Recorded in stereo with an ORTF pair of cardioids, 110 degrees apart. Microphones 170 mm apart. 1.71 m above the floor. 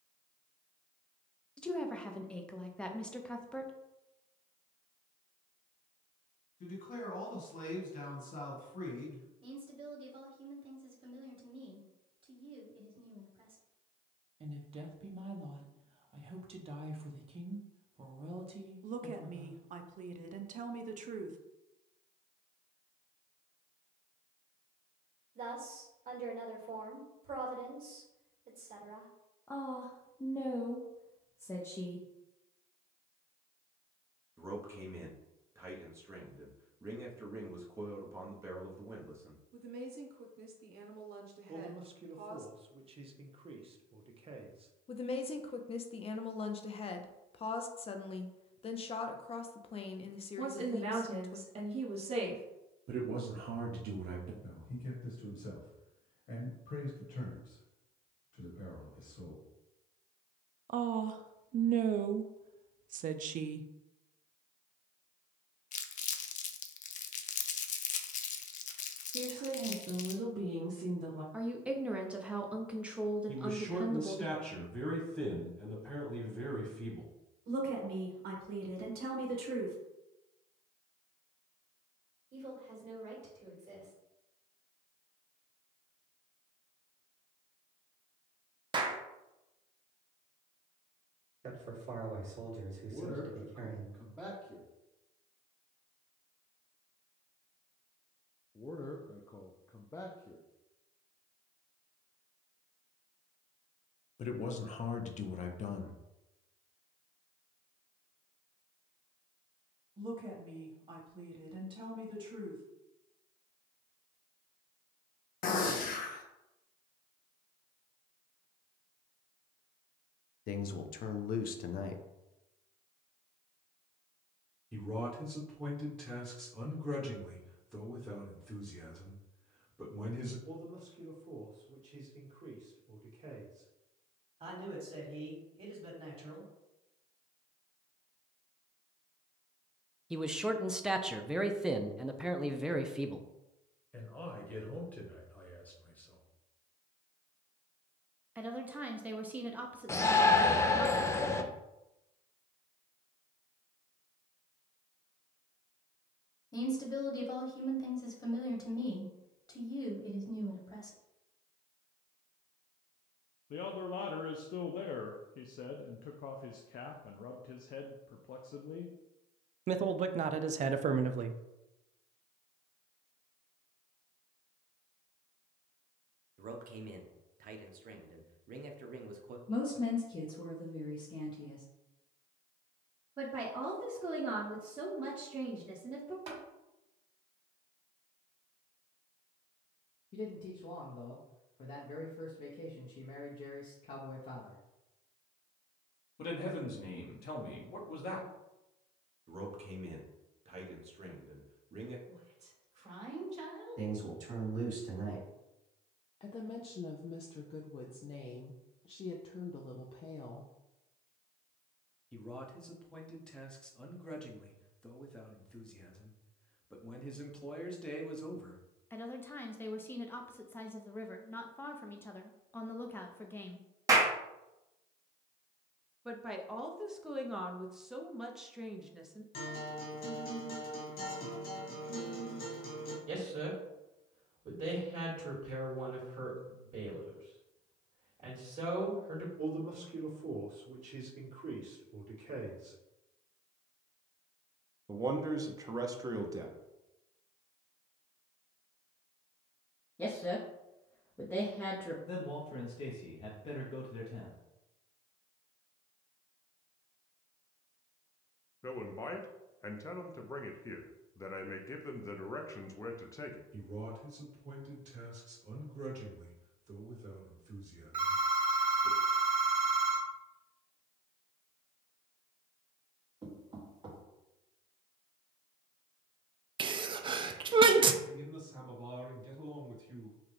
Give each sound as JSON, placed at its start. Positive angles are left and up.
{"t": 1.6, "sound": "a woman speaking", "azimuth_deg": 5, "distance_m": 0.8}
{"t": 6.6, "sound": "a man speaking", "azimuth_deg": 55, "distance_m": 1.8}
{"t": 9.4, "sound": "a woman speaking", "azimuth_deg": -30, "distance_m": 1.8}
{"t": 14.4, "sound": "a woman speaking", "azimuth_deg": -35, "distance_m": 1.0}
{"t": 18.8, "sound": "a woman speaking", "azimuth_deg": -50, "distance_m": 0.7}
{"t": 25.4, "sound": "a woman speaking", "azimuth_deg": -60, "distance_m": 2.0}
{"t": 29.5, "sound": "a woman speaking", "azimuth_deg": 15, "distance_m": 0.8}
{"t": 34.4, "sound": "a man speaking", "azimuth_deg": -15, "distance_m": 1.1}
{"t": 39.5, "sound": "a woman speaking", "azimuth_deg": -70, "distance_m": 1.1}
{"t": 41.5, "sound": "a man speaking", "azimuth_deg": -35, "distance_m": 0.9}
{"t": 44.9, "sound": "a woman speaking", "azimuth_deg": 35, "distance_m": 0.7}
{"t": 50.4, "sound": "a woman speaking", "azimuth_deg": -35, "distance_m": 1.4}
{"t": 52.9, "sound": "a man speaking", "azimuth_deg": -65, "distance_m": 0.7}
{"t": 54.4, "sound": "a man speaking", "azimuth_deg": 60, "distance_m": 1.8}
{"t": 60.7, "sound": "a woman speaking", "azimuth_deg": -50, "distance_m": 0.5}
{"t": 65.7, "sound": "crumpling", "azimuth_deg": 50, "distance_m": 0.5}
{"t": 69.1, "sound": "a woman speaking", "azimuth_deg": -45, "distance_m": 1.0}
{"t": 71.3, "sound": "a woman speaking", "azimuth_deg": -5, "distance_m": 1.0}
{"t": 73.3, "sound": "a man speaking", "azimuth_deg": 5, "distance_m": 1.5}
{"t": 77.5, "sound": "a woman speaking", "azimuth_deg": -65, "distance_m": 1.5}
{"t": 82.3, "sound": "a woman speaking", "azimuth_deg": -45, "distance_m": 2.5}
{"t": 88.7, "sound": "a clap", "azimuth_deg": -30, "distance_m": 0.8}
{"t": 91.4, "sound": "a man speaking", "azimuth_deg": -45, "distance_m": 2.0}
{"t": 92.9, "sound": "a man speaking", "azimuth_deg": -10, "distance_m": 1.2}
{"t": 98.5, "sound": "a man speaking", "azimuth_deg": 15, "distance_m": 0.5}
{"t": 104.2, "sound": "a man speaking", "azimuth_deg": 45, "distance_m": 0.8}
{"t": 110.0, "sound": "a woman speaking", "azimuth_deg": -30, "distance_m": 2.0}
{"t": 115.4, "sound": "a gunshot", "azimuth_deg": 55, "distance_m": 0.8}
{"t": 120.5, "sound": "a man speaking", "azimuth_deg": 60, "distance_m": 0.6}
{"t": 124.7, "sound": "a man speaking", "azimuth_deg": -5, "distance_m": 1.3}
{"t": 130.4, "sound": "a man speaking", "azimuth_deg": -45, "distance_m": 2.0}
{"t": 134.4, "sound": "a man speaking", "azimuth_deg": -35, "distance_m": 2.5}
{"t": 140.1, "sound": "a man speaking", "azimuth_deg": -5, "distance_m": 0.6}
{"t": 143.9, "sound": "a man speaking", "azimuth_deg": 10, "distance_m": 1.4}
{"t": 148.3, "sound": "a woman speaking", "azimuth_deg": -10, "distance_m": 0.7}
{"t": 149.9, "sound": "a shout", "azimuth_deg": 15, "distance_m": 0.7}
{"t": 156.5, "sound": "a woman speaking", "azimuth_deg": 20, "distance_m": 1.4}
{"t": 163.5, "sound": "a man speaking", "azimuth_deg": 60, "distance_m": 0.6}
{"t": 169.7, "sound": "a man speaking", "azimuth_deg": -45, "distance_m": 0.5}
{"t": 176.4, "sound": "a man speaking", "azimuth_deg": -55, "distance_m": 0.9}
{"t": 179.5, "sound": "a woman speaking", "azimuth_deg": 30, "distance_m": 0.9}
{"t": 183.2, "sound": "a woman speaking", "azimuth_deg": -25, "distance_m": 1.5}
{"t": 186.3, "sound": "tapping", "azimuth_deg": -35, "distance_m": 2.5}
{"t": 190.1, "sound": "a man speaking", "azimuth_deg": 50, "distance_m": 1.0}
{"t": 196.2, "sound": "a man speaking", "azimuth_deg": 70, "distance_m": 1.4}
{"t": 199.3, "sound": "a man speaking", "azimuth_deg": -40, "distance_m": 1.4}
{"t": 202.1, "sound": "a woman speaking", "azimuth_deg": -40, "distance_m": 2.5}
{"t": 203.8, "sound": "a man speaking", "azimuth_deg": -45, "distance_m": 2.5}
{"t": 206.2, "sound": "a woman speaking", "azimuth_deg": 35, "distance_m": 0.6}
{"t": 212.1, "sound": "a man speaking", "azimuth_deg": 5, "distance_m": 1.1}
{"t": 218.9, "sound": "a woman speaking", "azimuth_deg": 15, "distance_m": 0.8}
{"t": 223.9, "sound": "a clap", "azimuth_deg": -20, "distance_m": 1.2}
{"t": 226.1, "sound": "a woman speaking", "azimuth_deg": 0, "distance_m": 0.9}
{"t": 229.3, "sound": "a guitar", "azimuth_deg": 65, "distance_m": 2.0}
{"t": 233.1, "sound": "a man speaking", "azimuth_deg": -45, "distance_m": 2.5}
{"t": 239.4, "sound": "a man speaking", "azimuth_deg": -50, "distance_m": 2.0}
{"t": 244.9, "sound": "a man speaking", "azimuth_deg": -20, "distance_m": 0.8}
{"t": 250.0, "sound": "a man speaking", "azimuth_deg": 10, "distance_m": 0.9}
{"t": 252.1, "sound": "a man speaking", "azimuth_deg": 35, "distance_m": 0.9}
{"t": 258.6, "sound": "a man speaking", "azimuth_deg": 20, "distance_m": 0.7}
{"t": 263.5, "sound": "a man speaking", "azimuth_deg": -45, "distance_m": 2.5}
{"t": 267.9, "sound": "a phone ringing", "azimuth_deg": -30, "distance_m": 1.9}
{"t": 273.2, "sound": "knocking", "azimuth_deg": -25, "distance_m": 1.3}
{"t": 276.6, "sound": "a sneeze", "azimuth_deg": -30, "distance_m": 0.6}
{"t": 278.0, "sound": "a man speaking", "azimuth_deg": -25, "distance_m": 2.0}